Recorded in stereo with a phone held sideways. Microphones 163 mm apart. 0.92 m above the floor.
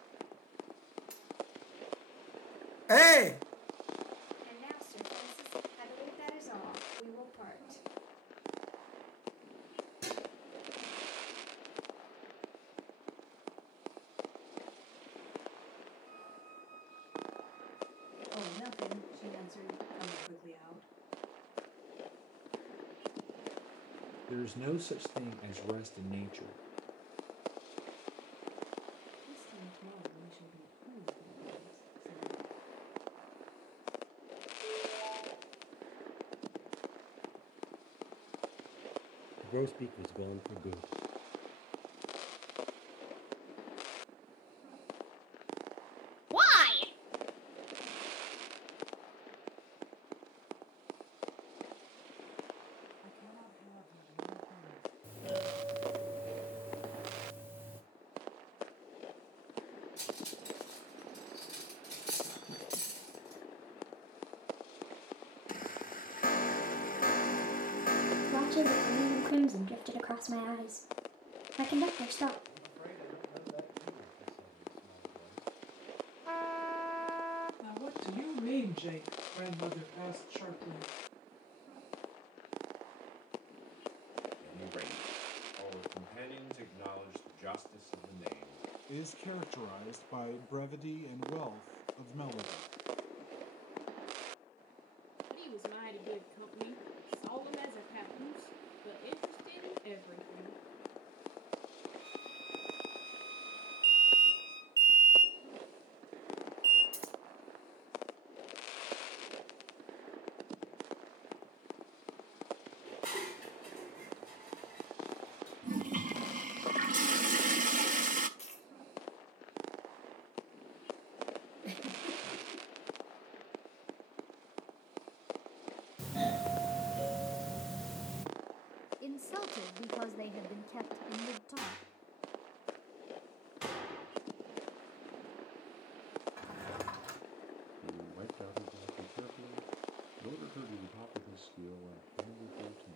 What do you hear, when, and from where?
1.1 s a dropped coin: 5° right (ahead or behind), 1.6 m
2.9 s a shout: 15° left (ahead or behind), 0.5 m
4.5 s a woman speaking: 45° left (ahead or behind), 3 m
10.0 s dishes clattering: 85° right, 0.9 m
16.1 s a flute: 65° left (ahead or behind), 2 m
18.3 s a woman speaking: 45° left (ahead or behind), 5 m
24.3 s a man speaking: 35° right (ahead or behind), 0.7 m
29.3 s a woman speaking: 60° right (ahead or behind), 0.9 m
34.6 s a ringtone: 60° left (ahead or behind), 6 m
39.4 s a man speaking: 65° left (ahead or behind), 0.5 m
46.3 s a shout: 10° right (ahead or behind), 0.6 m
53.0 s a woman speaking: 65° left (ahead or behind), 5.5 m
55.0 s a doorbell: 10° right (ahead or behind), 1.1 m
60.0 s cutlery clinking: 45° left (ahead or behind), 5 m
65.5 s a chime: 60° left (ahead or behind), 0.5 m
68.3 s a woman speaking: 25° right (ahead or behind), 1.7 m
72.5 s a man speaking: 70° left (ahead or behind), 2 m
76.2 s a trumpet: centre (ahead or behind), 1.0 m
77.6 s a woman speaking: 50° left (ahead or behind), 6.5 m
84.4 s a man speaking: 55° left (ahead or behind), 4 m
88.9 s a man speaking: 40° left (ahead or behind), 0.6 m
95.3 s a woman speaking: 60° left (ahead or behind), 1.6 m
102.0 s a violin: 30° left (ahead or behind), 1.5 m
103.8 s an alarm: 20° left (ahead or behind), 1.5 m
106.9 s scissors: 30° left (ahead or behind), 3.5 m
112.8 s dishes clattering: 55° left (ahead or behind), 3 m
115.6 s a toilet flushing: 55° right (ahead or behind), 0.5 m
118.4 s a dropped coin: 40° left (ahead or behind), 0.8 m
121.6 s a giggle: 65° right (ahead or behind), 1.2 m
126.0 s a doorbell: centre (ahead or behind), 0.7 m
129.0 s a woman speaking: 15° left (ahead or behind), 0.7 m
131.6 s a gunshot: 5° right (ahead or behind), 1.8 m
136.4 s a drawer: 15° right (ahead or behind), 1.6 m
137.8 s a man speaking: 35° right (ahead or behind), 0.9 m